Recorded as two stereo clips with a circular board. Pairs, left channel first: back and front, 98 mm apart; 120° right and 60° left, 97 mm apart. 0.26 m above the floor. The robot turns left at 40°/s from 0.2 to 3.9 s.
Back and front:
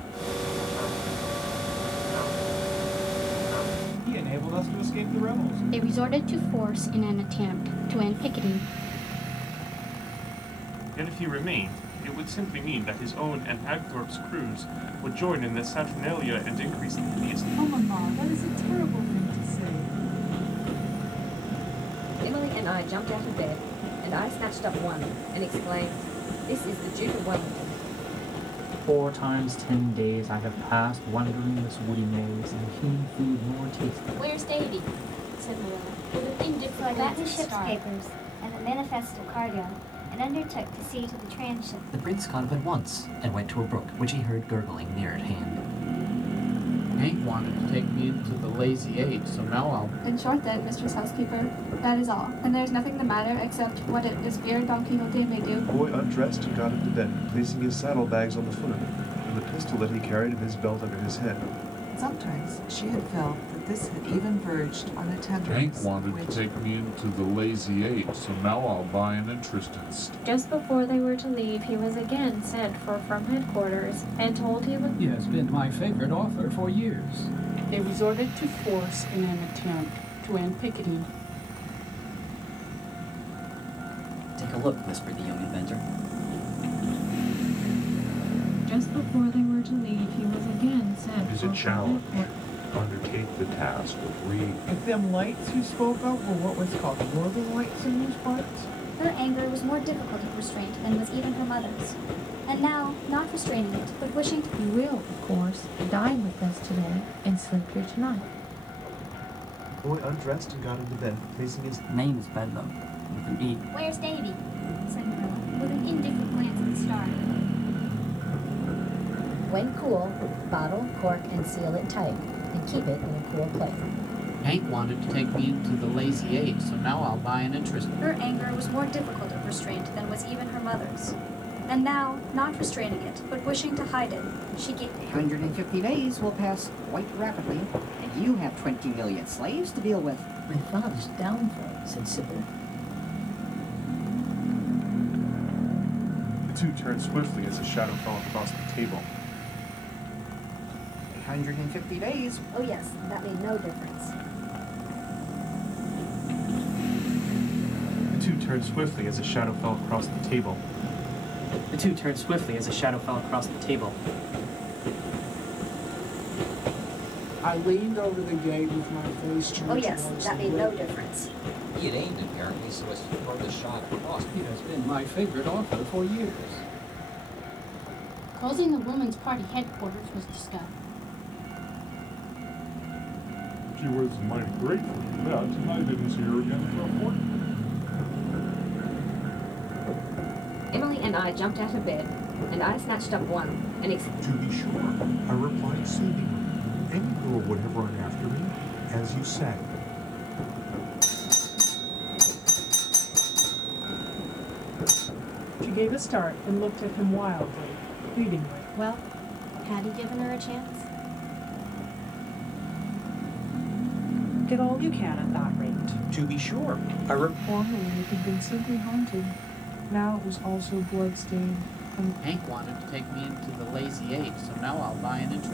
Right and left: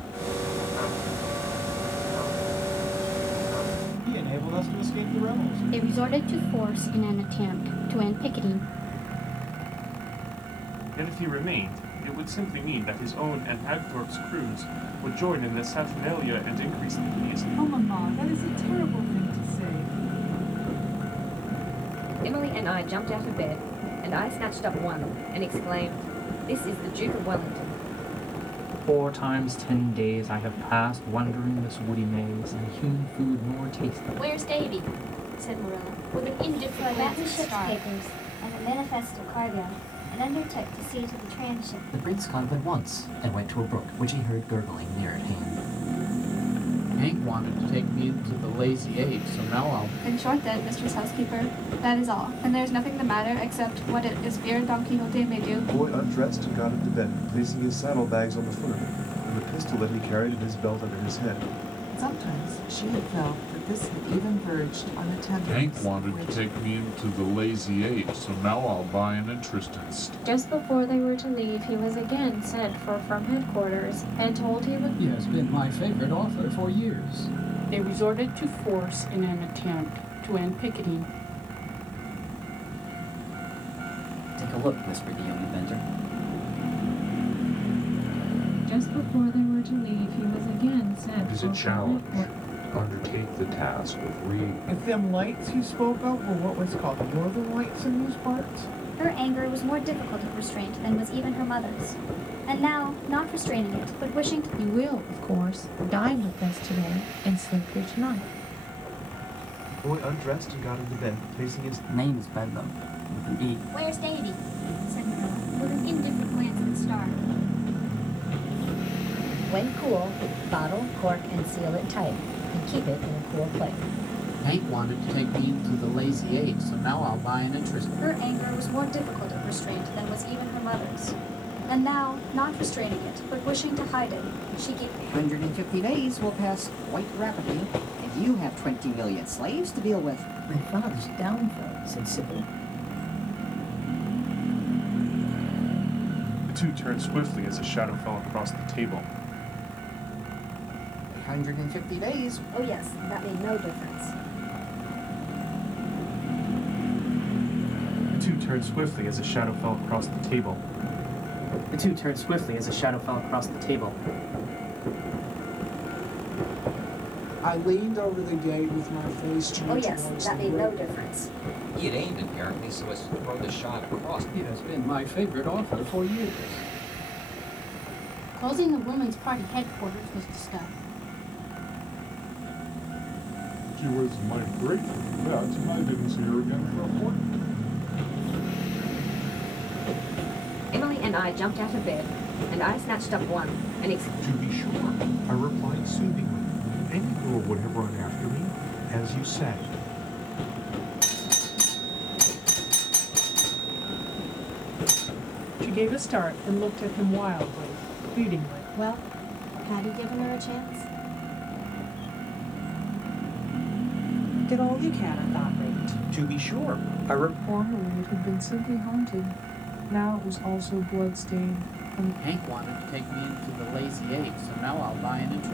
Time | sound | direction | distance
4.0 | a man speaking | 60° left | 1.5 m
5.7 | a woman speaking | 75° right | 1.1 m
11.0 | a man speaking | 100° left | 1.4 m
17.6 | a woman speaking | 60° right | 2 m
22.2 | a woman speaking | straight ahead | 1.2 m
28.9 | a man speaking | 30° right | 1.8 m
34.2 | a woman speaking | 40° right | 2 m
36.7 | a woman speaking | 90° right | 2.5 m
41.9 | a man speaking | 90° right | 2.0 m
47.0 | a man speaking | 45° left | 1.1 m
50.0 | a woman speaking | 150° left | 1.9 m
55.7 | a man speaking | 100° right | 1.2 m
62.0 | a woman speaking | 90° right | 2.5 m
65.5 | a man speaking | 40° right | 1.2 m
70.2 | a woman speaking | 130° right | 1.5 m
75.0 | a man speaking | 115° right | 1.7 m
77.7 | a woman speaking | 15° left | 1.0 m
84.4 | a man speaking | 95° left | 1.5 m
88.7 | a woman speaking | 95° right | 2.5 m
91.2 | a man speaking | 125° right | 1.4 m
94.7 | a woman speaking | 120° left | 1.3 m
99.0 | a woman speaking | 170° left | 1.7 m
104.6 | a woman speaking | 150° left | 1.1 m
109.8 | a man speaking | 50° right | 1.7 m
111.9 | a man speaking | 65° right | 2.0 m
113.7 | a woman speaking | 65° right | 2 m
119.5 | a woman speaking | 10° right | 1.2 m
124.4 | a man speaking | 90° right | 2.5 m
128.0 | a woman speaking | 85° right | 2 m
135.0 | a man speaking | 70° right | 1.5 m
140.5 | a man speaking | 70° right | 1.6 m
146.5 | a man speaking | 145° left | 1.0 m
151.1 | a man speaking | 125° right | 1.3 m
152.5 | a woman speaking | 55° right | 1.6 m
158.1 | a man speaking | 115° left | 1.8 m
161.7 | a man speaking | 85° right | 1.5 m
167.4 | a woman speaking | 125° right | 1.4 m
169.7 | a woman speaking | 85° right | 2 m
171.8 | a man speaking | 155° left | 2 m
174.3 | a man speaking | 60° right | 1.6 m
178.4 | a woman speaking | straight behind | 1.4 m
183.8 | a man speaking | 125° right | 1.2 m
190.7 | a woman speaking | 175° left | 1.6 m
194.2 | a man speaking | 50° right | 1.9 m
201.0 | a doorbell | 170° left | 2 m
205.6 | a woman speaking | 145° left | 1.2 m
208.8 | a woman speaking | 75° right | 2.0 m
214.5 | a woman speaking | 125° right | 1.1 m
216.1 | a man speaking | 110° left | 1.0 m
217.5 | a woman speaking | 115° left | 1.5 m
222.2 | a man speaking | 75° left | 1.1 m